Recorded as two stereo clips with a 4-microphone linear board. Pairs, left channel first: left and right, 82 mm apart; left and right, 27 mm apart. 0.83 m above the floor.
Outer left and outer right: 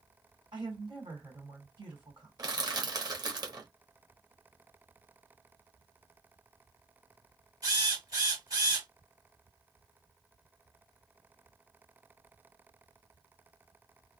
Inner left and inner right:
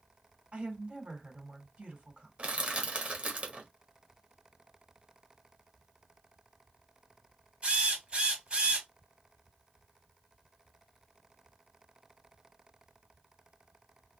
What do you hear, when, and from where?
0.5 s a woman speaking: 70° right (ahead or behind), 2.5 m
2.4 s crushing: 50° right (ahead or behind), 1.2 m
7.6 s a drill: 50° right (ahead or behind), 1.9 m